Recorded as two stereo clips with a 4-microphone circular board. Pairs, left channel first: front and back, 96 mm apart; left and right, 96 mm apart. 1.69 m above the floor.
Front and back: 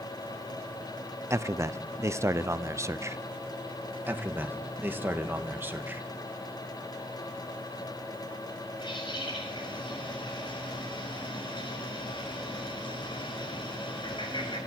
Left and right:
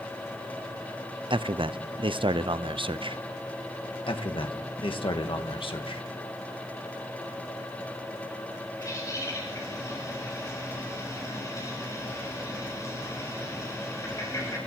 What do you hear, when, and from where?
1.3 s a man speaking: 120° right, 0.6 m
4.1 s a man speaking: 110° left, 1.5 m
8.8 s a bird: 35° left, 6.5 m